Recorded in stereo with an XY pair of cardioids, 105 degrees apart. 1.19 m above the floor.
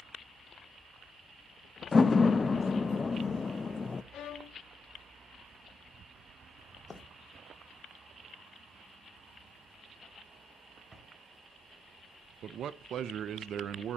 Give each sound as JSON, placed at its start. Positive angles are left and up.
{"t": 1.9, "sound": "a door slam", "azimuth_deg": 30, "distance_m": 0.7}
{"t": 4.1, "sound": "a violin", "azimuth_deg": 65, "distance_m": 0.9}
{"t": 6.9, "sound": "a bird", "azimuth_deg": 30, "distance_m": 1.6}
{"t": 10.9, "sound": "a drawer", "azimuth_deg": -35, "distance_m": 2.5}
{"t": 12.4, "sound": "a man speaking", "azimuth_deg": -60, "distance_m": 0.5}